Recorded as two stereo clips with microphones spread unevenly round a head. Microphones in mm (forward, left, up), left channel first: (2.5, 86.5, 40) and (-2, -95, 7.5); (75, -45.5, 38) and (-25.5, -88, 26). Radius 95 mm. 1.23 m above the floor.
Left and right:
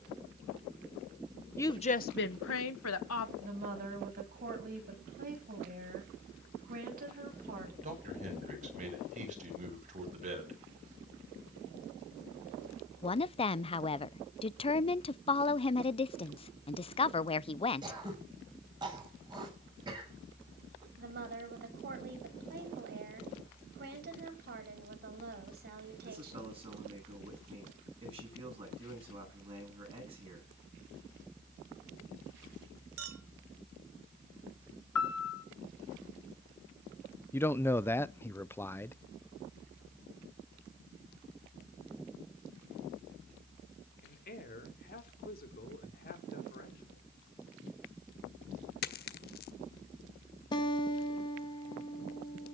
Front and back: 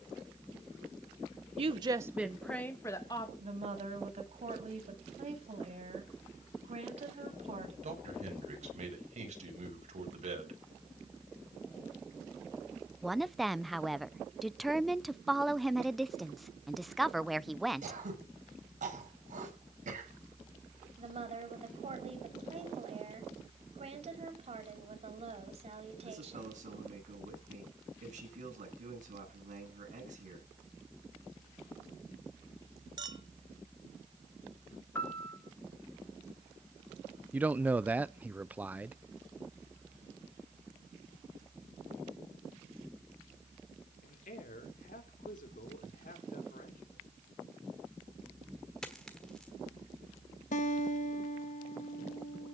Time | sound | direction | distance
1.6 | a woman speaking | 170° left | 1.0 m
3.4 | a woman speaking | 140° right | 8.5 m
7.8 | a man speaking | 145° right | 8.5 m
13.0 | a woman speaking | 130° left | 0.5 m
17.8 | throat clearing | 160° right | 6.5 m
21.0 | a woman speaking | 130° right | 6.5 m
26.0 | a man speaking | 155° right | 9.5 m
33.0 | a clink | 105° right | 4 m
35.0 | a piano | 105° left | 2 m
37.3 | a man speaking | 175° left | 0.5 m
44.0 | a man speaking | 45° left | 3.5 m
48.8 | a dropped coin | 105° left | 1.2 m
50.5 | a guitar | 20° left | 1.8 m